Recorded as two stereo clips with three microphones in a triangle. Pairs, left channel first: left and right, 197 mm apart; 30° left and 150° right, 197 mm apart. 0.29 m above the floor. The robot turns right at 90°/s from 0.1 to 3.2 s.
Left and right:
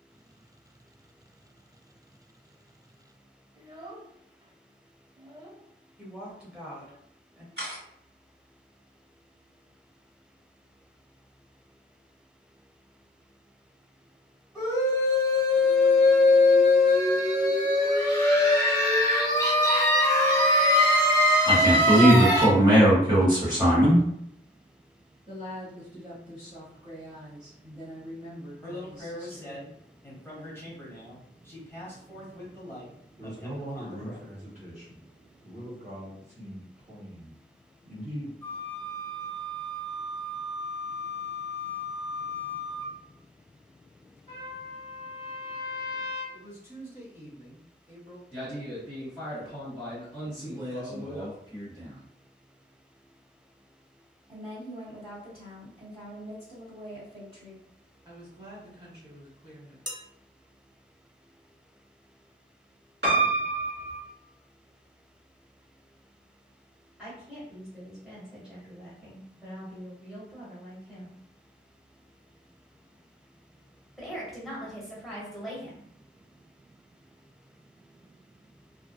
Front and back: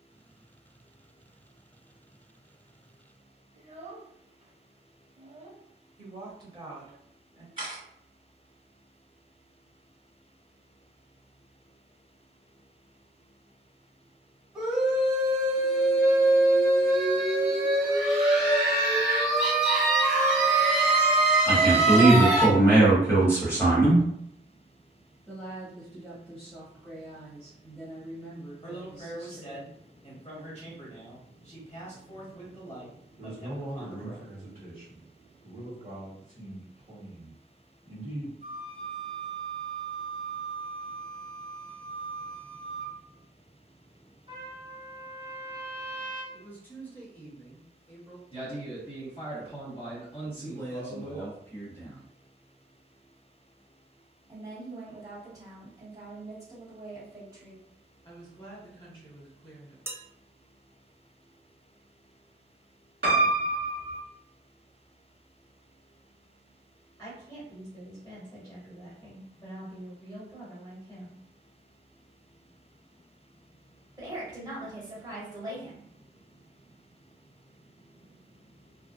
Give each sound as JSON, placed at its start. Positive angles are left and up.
{"t": 3.5, "sound": "a child speaking", "azimuth_deg": -140, "distance_m": 0.6}
{"t": 6.0, "sound": "a woman speaking", "azimuth_deg": -160, "distance_m": 0.9}
{"t": 7.6, "sound": "a camera shutter", "azimuth_deg": -110, "distance_m": 1.9}
{"t": 14.6, "sound": "a scream", "azimuth_deg": 125, "distance_m": 1.2}
{"t": 21.5, "sound": "a man speaking", "azimuth_deg": -40, "distance_m": 1.4}
{"t": 25.3, "sound": "a woman speaking", "azimuth_deg": -55, "distance_m": 1.1}
{"t": 28.6, "sound": "a man speaking", "azimuth_deg": 20, "distance_m": 1.1}
{"t": 33.2, "sound": "a man speaking", "azimuth_deg": -120, "distance_m": 1.5}
{"t": 38.4, "sound": "a flute", "azimuth_deg": 170, "distance_m": 0.7}
{"t": 44.3, "sound": "a trumpet", "azimuth_deg": -105, "distance_m": 1.9}
{"t": 46.3, "sound": "a man speaking", "azimuth_deg": -35, "distance_m": 0.9}
{"t": 48.3, "sound": "a man speaking", "azimuth_deg": -5, "distance_m": 1.7}
{"t": 50.2, "sound": "a man speaking", "azimuth_deg": -40, "distance_m": 1.5}
{"t": 54.3, "sound": "a woman speaking", "azimuth_deg": -100, "distance_m": 1.6}
{"t": 58.0, "sound": "a woman speaking", "azimuth_deg": -25, "distance_m": 1.6}
{"t": 59.9, "sound": "dishes clattering", "azimuth_deg": -95, "distance_m": 0.6}
{"t": 63.0, "sound": "a piano", "azimuth_deg": -115, "distance_m": 1.3}
{"t": 67.0, "sound": "a woman speaking", "azimuth_deg": -10, "distance_m": 1.3}
{"t": 74.0, "sound": "a woman speaking", "azimuth_deg": 180, "distance_m": 1.1}